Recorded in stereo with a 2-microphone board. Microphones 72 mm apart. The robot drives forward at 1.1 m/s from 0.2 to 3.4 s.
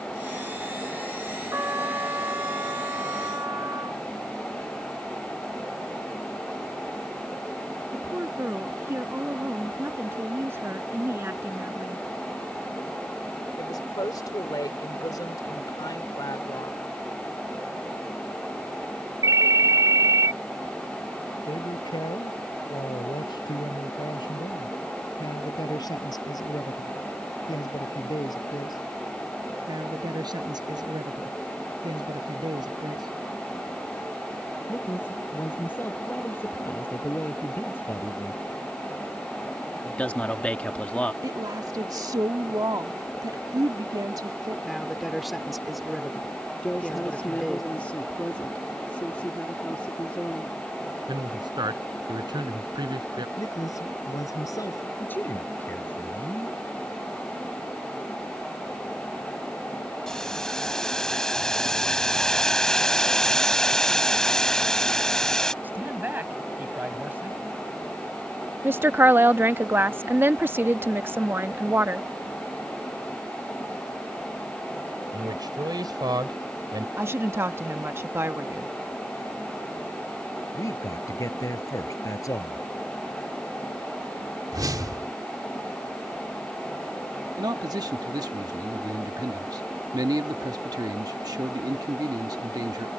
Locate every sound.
1.5 s a trumpet: 35° right (ahead or behind); by 4.0 s 45° right (ahead or behind)
7.9 s a woman speaking: 35° right (ahead or behind)
13.6 s a woman speaking: 60° left (ahead or behind)
19.2 s a ringtone: 50° right (ahead or behind)
21.5 s a man speaking: 80° left
25.2 s a man speaking: 65° left (ahead or behind)
29.7 s a man speaking: 70° right (ahead or behind)
34.7 s a man speaking: 25° left (ahead or behind)
39.9 s a man speaking: 20° left (ahead or behind)
41.2 s a woman speaking: 60° right (ahead or behind)
44.6 s a man speaking: centre (ahead or behind)
46.6 s a woman speaking: 20° left (ahead or behind)
51.1 s a man speaking: 80° right
53.4 s a man speaking: 50° left (ahead or behind)
55.0 s a man speaking: 25° left (ahead or behind)
60.1 s boiling: 10° left (ahead or behind)
65.6 s a man speaking: 25° right (ahead or behind)
68.6 s a woman speaking: 30° right (ahead or behind)
75.1 s a man speaking: 70° right (ahead or behind)
77.0 s a woman speaking: 35° right (ahead or behind)
80.5 s a man speaking: 50° left (ahead or behind)
84.5 s a whoosh: 60° right (ahead or behind)
87.4 s a man speaking: 65° right (ahead or behind)